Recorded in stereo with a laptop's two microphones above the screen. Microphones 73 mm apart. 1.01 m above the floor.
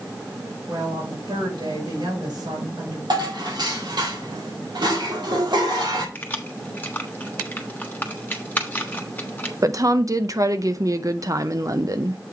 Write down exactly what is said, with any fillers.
Well, on the third day, the youngest son, I mean, but Tom did try to give me a good time in London.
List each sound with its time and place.
0.7 s a woman speaking: 75° right (ahead or behind), 6 m
3.1 s dishes clattering: 85° right, 1.9 m
6.2 s keys jangling: 20° left (ahead or behind), 1.3 m
9.6 s a woman speaking: 50° right (ahead or behind), 0.6 m